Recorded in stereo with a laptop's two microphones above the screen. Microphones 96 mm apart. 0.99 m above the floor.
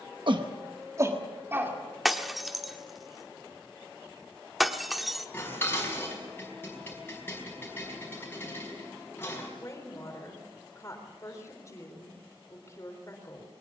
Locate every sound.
0.3 s a shout: 60° right (ahead or behind), 0.9 m; by 1.8 s 25° right (ahead or behind), 2.5 m
2.0 s breaking glass: centre (ahead or behind), 1.2 m
5.3 s dishes clattering: 25° left (ahead or behind), 5 m
9.6 s a woman speaking: 30° left (ahead or behind), 3.5 m